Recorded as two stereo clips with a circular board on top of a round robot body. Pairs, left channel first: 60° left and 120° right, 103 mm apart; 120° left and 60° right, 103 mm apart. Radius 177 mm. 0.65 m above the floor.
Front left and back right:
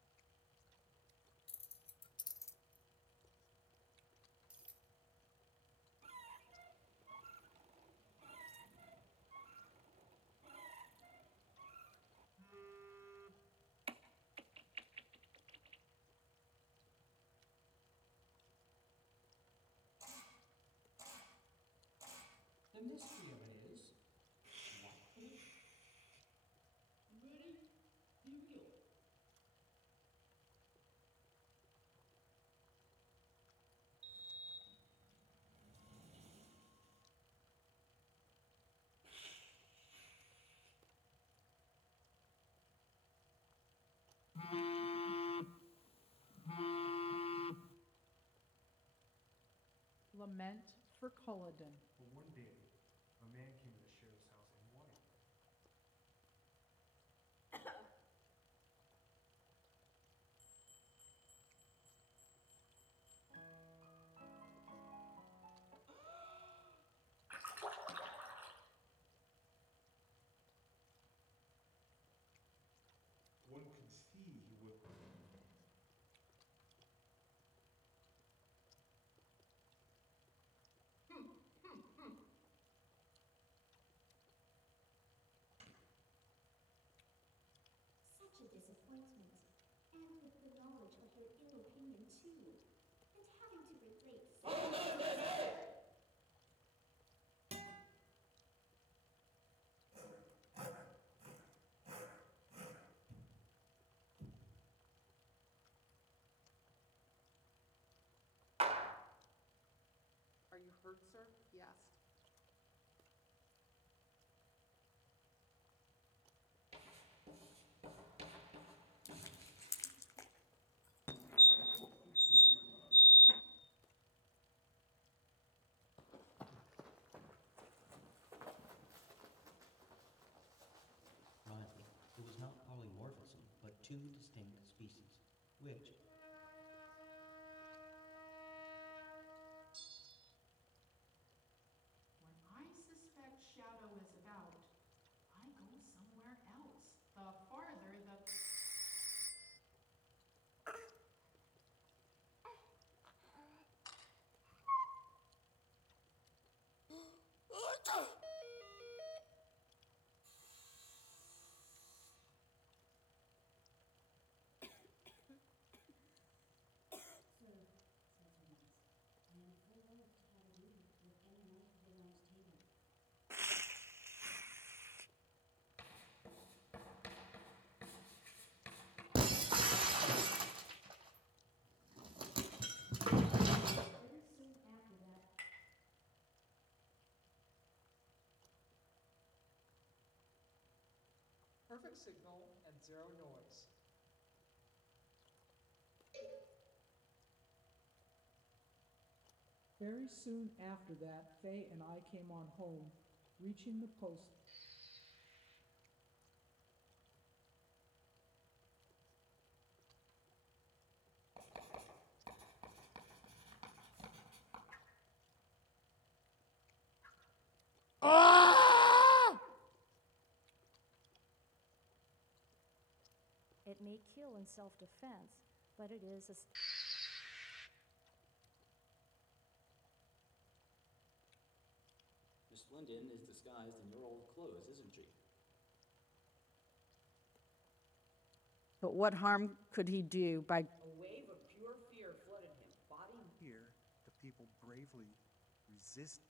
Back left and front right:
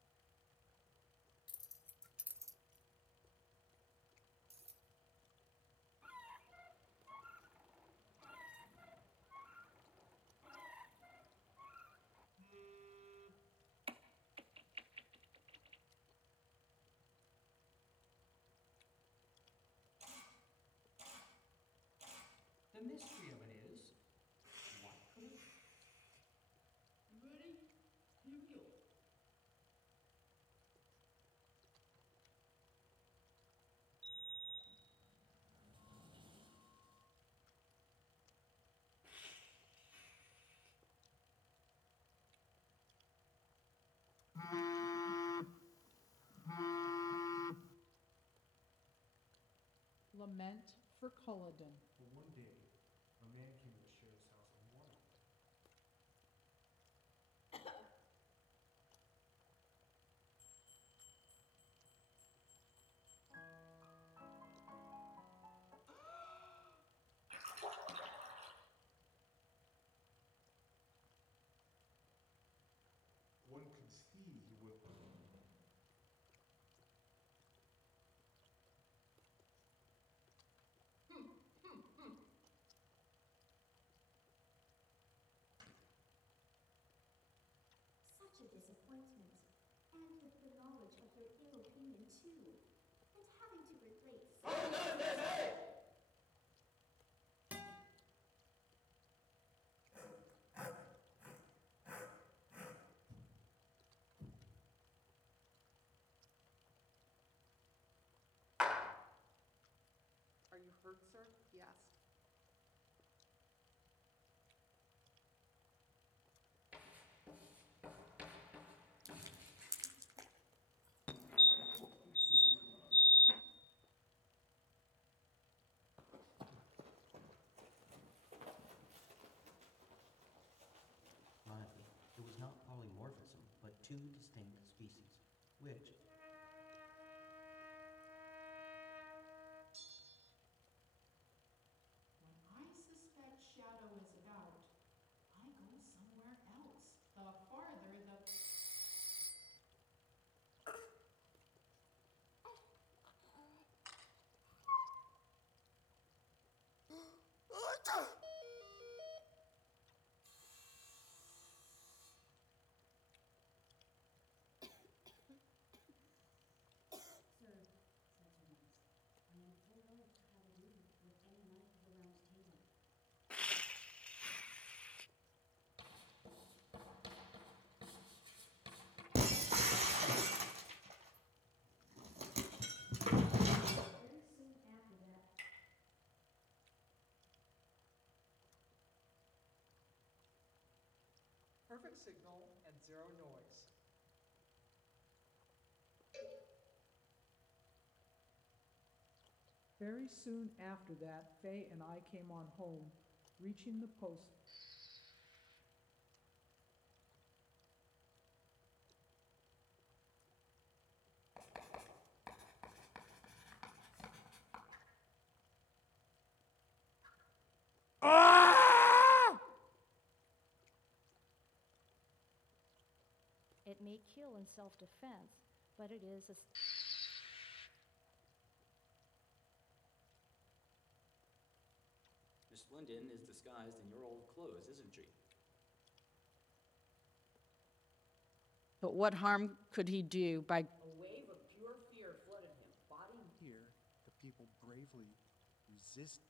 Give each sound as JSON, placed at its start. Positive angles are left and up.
{"t": 1.5, "sound": "keys jangling", "azimuth_deg": 80, "distance_m": 0.7}
{"t": 6.0, "sound": "a squeak", "azimuth_deg": -140, "distance_m": 0.5}
{"t": 12.4, "sound": "a phone buzzing", "azimuth_deg": -55, "distance_m": 1.4}
{"t": 13.9, "sound": "a crack", "azimuth_deg": -90, "distance_m": 0.7}
{"t": 20.0, "sound": "a camera shutter", "azimuth_deg": -60, "distance_m": 5.0}
{"t": 22.7, "sound": "a man speaking", "azimuth_deg": -160, "distance_m": 5.5}
{"t": 24.4, "sound": "laughter", "azimuth_deg": -120, "distance_m": 7.5}
{"t": 27.1, "sound": "a child speaking", "azimuth_deg": -145, "distance_m": 7.5}
{"t": 34.0, "sound": "a sliding door", "azimuth_deg": -105, "distance_m": 1.3}
{"t": 39.0, "sound": "laughter", "azimuth_deg": -135, "distance_m": 3.0}
{"t": 44.4, "sound": "a phone buzzing", "azimuth_deg": 65, "distance_m": 0.6}
{"t": 50.1, "sound": "a woman speaking", "azimuth_deg": 135, "distance_m": 0.9}
{"t": 52.0, "sound": "a man speaking", "azimuth_deg": -40, "distance_m": 7.0}
{"t": 57.5, "sound": "a cough", "azimuth_deg": 130, "distance_m": 2.5}
{"t": 60.4, "sound": "a bell", "azimuth_deg": -140, "distance_m": 6.5}
{"t": 63.3, "sound": "a piano", "azimuth_deg": -125, "distance_m": 2.0}
{"t": 65.9, "sound": "a gasp", "azimuth_deg": -155, "distance_m": 3.0}
{"t": 67.3, "sound": "a splash", "azimuth_deg": -45, "distance_m": 4.0}
{"t": 73.5, "sound": "a man speaking", "azimuth_deg": -110, "distance_m": 7.0}
{"t": 74.8, "sound": "an explosion", "azimuth_deg": -30, "distance_m": 2.5}
{"t": 81.1, "sound": "laughter", "azimuth_deg": -5, "distance_m": 5.0}
{"t": 85.6, "sound": "snoring", "azimuth_deg": -105, "distance_m": 5.5}
{"t": 88.0, "sound": "a woman speaking", "azimuth_deg": -115, "distance_m": 8.0}
{"t": 94.4, "sound": "a shout", "azimuth_deg": -145, "distance_m": 4.5}
{"t": 97.5, "sound": "a guitar", "azimuth_deg": -135, "distance_m": 3.0}
{"t": 99.9, "sound": "sawing", "azimuth_deg": -140, "distance_m": 5.5}
{"t": 103.1, "sound": "a thud", "azimuth_deg": -110, "distance_m": 2.0}
{"t": 108.6, "sound": "a clap", "azimuth_deg": -145, "distance_m": 2.0}
{"t": 110.5, "sound": "a woman speaking", "azimuth_deg": 0, "distance_m": 3.0}
{"t": 116.7, "sound": "writing", "azimuth_deg": -140, "distance_m": 7.0}
{"t": 119.0, "sound": "crushing", "azimuth_deg": 0, "distance_m": 1.6}
{"t": 121.1, "sound": "a fire alarm", "azimuth_deg": 70, "distance_m": 1.5}
{"t": 126.0, "sound": "running footsteps", "azimuth_deg": 20, "distance_m": 0.9}
{"t": 131.4, "sound": "a man speaking", "azimuth_deg": 60, "distance_m": 3.0}
{"t": 136.0, "sound": "a trumpet", "azimuth_deg": 10, "distance_m": 3.5}
{"t": 139.7, "sound": "a bell", "azimuth_deg": -80, "distance_m": 0.6}
{"t": 142.2, "sound": "a woman speaking", "azimuth_deg": -40, "distance_m": 8.5}
{"t": 148.3, "sound": "a phone ringing", "azimuth_deg": -55, "distance_m": 0.7}
{"t": 150.7, "sound": "a baby crying", "azimuth_deg": 160, "distance_m": 1.4}
{"t": 153.8, "sound": "a camera shutter", "azimuth_deg": 5, "distance_m": 2.5}
{"t": 156.9, "sound": "a sneeze", "azimuth_deg": 70, "distance_m": 0.7}
{"t": 158.2, "sound": "a doorbell", "azimuth_deg": -50, "distance_m": 1.7}
{"t": 160.2, "sound": "sawing", "azimuth_deg": -90, "distance_m": 7.5}
{"t": 164.6, "sound": "a cough", "azimuth_deg": -10, "distance_m": 2.0}
{"t": 167.3, "sound": "a woman speaking", "azimuth_deg": -155, "distance_m": 6.0}
{"t": 173.3, "sound": "laughter", "azimuth_deg": -170, "distance_m": 0.8}
{"t": 175.8, "sound": "writing", "azimuth_deg": -20, "distance_m": 7.0}
{"t": 179.2, "sound": "breaking glass", "azimuth_deg": -80, "distance_m": 2.0}
{"t": 184.0, "sound": "a woman speaking", "azimuth_deg": -60, "distance_m": 9.0}
{"t": 185.4, "sound": "tapping", "azimuth_deg": -50, "distance_m": 4.0}
{"t": 191.7, "sound": "a woman speaking", "azimuth_deg": 5, "distance_m": 3.5}
{"t": 196.1, "sound": "a cowbell", "azimuth_deg": -145, "distance_m": 9.0}
{"t": 199.8, "sound": "a woman speaking", "azimuth_deg": -140, "distance_m": 1.2}
{"t": 204.5, "sound": "a bird", "azimuth_deg": -105, "distance_m": 3.5}
{"t": 211.4, "sound": "writing", "azimuth_deg": -145, "distance_m": 5.0}
{"t": 214.7, "sound": "a whoosh", "azimuth_deg": -15, "distance_m": 6.0}
{"t": 218.0, "sound": "a scream", "azimuth_deg": 60, "distance_m": 0.9}
{"t": 223.7, "sound": "a woman speaking", "azimuth_deg": -120, "distance_m": 1.0}
{"t": 226.6, "sound": "a bird", "azimuth_deg": 155, "distance_m": 1.3}
{"t": 232.5, "sound": "a man speaking", "azimuth_deg": 25, "distance_m": 3.0}
{"t": 238.8, "sound": "a woman speaking", "azimuth_deg": 20, "distance_m": 0.5}
{"t": 240.8, "sound": "a woman speaking", "azimuth_deg": -95, "distance_m": 3.5}
{"t": 243.4, "sound": "a man speaking", "azimuth_deg": 115, "distance_m": 1.0}